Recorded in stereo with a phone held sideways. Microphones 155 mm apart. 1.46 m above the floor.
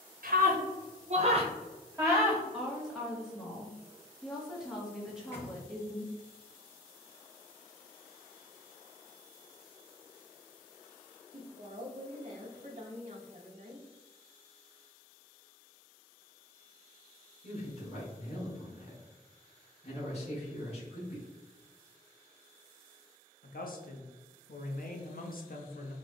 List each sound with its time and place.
0.2 s a scream: 65° right (ahead or behind), 0.9 m; by 2.4 s 5° left (ahead or behind), 1.0 m
2.5 s a woman speaking: centre (ahead or behind), 0.8 m
5.0 s a microwave: 15° left (ahead or behind), 0.9 m
11.3 s a woman speaking: 50° right (ahead or behind), 0.8 m
17.4 s a man speaking: 45° left (ahead or behind), 1.5 m
23.4 s a man speaking: 65° left (ahead or behind), 0.7 m